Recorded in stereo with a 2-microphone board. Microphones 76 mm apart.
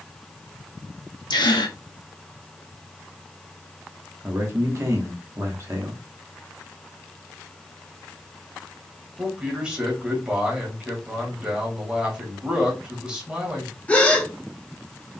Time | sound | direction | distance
1.3 | a gasp | 70° left (ahead or behind) | 0.7 m
4.2 | a man speaking | 40° right (ahead or behind) | 1.2 m
9.2 | a man speaking | 10° right (ahead or behind) | 2.0 m
13.9 | a gasp | 20° left (ahead or behind) | 0.9 m